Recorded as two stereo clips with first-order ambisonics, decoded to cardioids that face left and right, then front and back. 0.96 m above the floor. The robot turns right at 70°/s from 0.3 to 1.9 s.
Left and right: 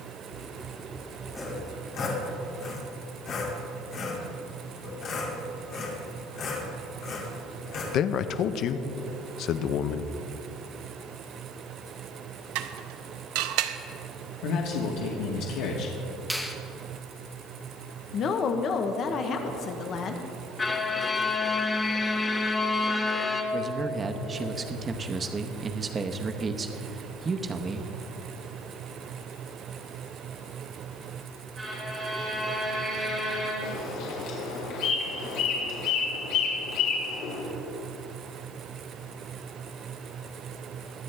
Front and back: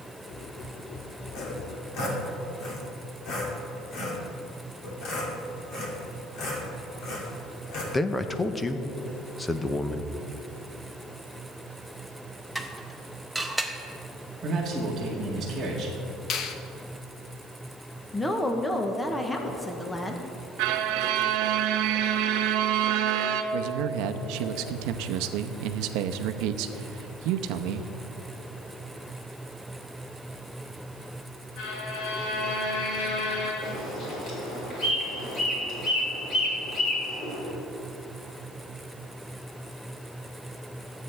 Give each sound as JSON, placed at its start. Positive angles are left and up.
{"t": 1.3, "sound": "sawing", "azimuth_deg": 0, "distance_m": 2.5}
{"t": 7.9, "sound": "a man speaking", "azimuth_deg": 75, "distance_m": 0.5}
{"t": 12.6, "sound": "dishes clattering", "azimuth_deg": -95, "distance_m": 0.6}
{"t": 14.4, "sound": "a man speaking", "azimuth_deg": 105, "distance_m": 1.4}
{"t": 16.3, "sound": "a finger snap", "azimuth_deg": 0, "distance_m": 0.7}
{"t": 18.1, "sound": "a woman speaking", "azimuth_deg": 80, "distance_m": 0.8}
{"t": 20.6, "sound": "a violin", "azimuth_deg": 165, "distance_m": 0.8}
{"t": 23.5, "sound": "a man speaking", "azimuth_deg": -160, "distance_m": 0.7}
{"t": 31.6, "sound": "a violin", "azimuth_deg": -10, "distance_m": 4.0}
{"t": 33.6, "sound": "a bird", "azimuth_deg": 65, "distance_m": 3.5}